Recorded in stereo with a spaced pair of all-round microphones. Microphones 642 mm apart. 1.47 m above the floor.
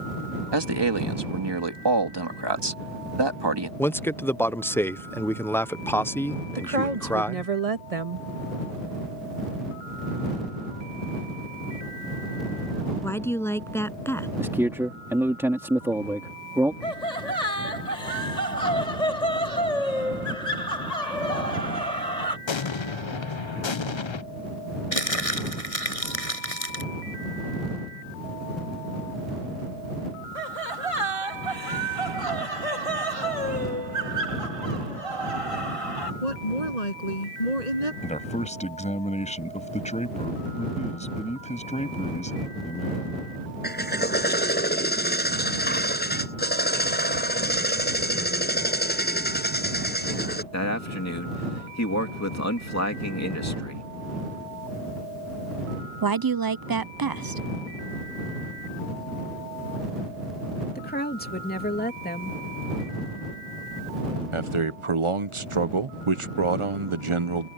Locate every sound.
0.5 s a man speaking: 40° right (ahead or behind)
3.8 s a man speaking: 5° left (ahead or behind)
6.5 s a woman speaking: 60° right (ahead or behind)
13.0 s a woman speaking: 5° left (ahead or behind)
14.4 s a man speaking: 5° right (ahead or behind)
16.8 s laughter: 80° left
22.5 s an explosion: 50° left (ahead or behind)
24.9 s crumpling: 60° left (ahead or behind)
30.4 s laughter: 55° right (ahead or behind)
36.2 s a woman speaking: 85° left
38.0 s a man speaking: 10° left (ahead or behind)
43.6 s a drill: 15° left (ahead or behind)
50.5 s a man speaking: 25° left (ahead or behind)
56.0 s a woman speaking: 35° right (ahead or behind)
60.8 s a woman speaking: 15° left (ahead or behind)
64.3 s a man speaking: 50° right (ahead or behind)